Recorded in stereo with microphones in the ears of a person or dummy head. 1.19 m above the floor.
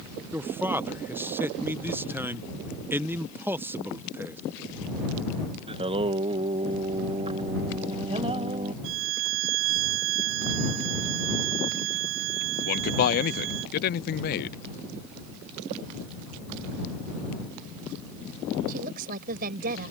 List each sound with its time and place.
0.3 s a man speaking: 5° right (ahead or behind)
5.7 s singing: 25° right (ahead or behind)
8.8 s a violin: 65° right (ahead or behind)
12.7 s a man speaking: 45° left (ahead or behind)
18.7 s a woman speaking: 50° right (ahead or behind)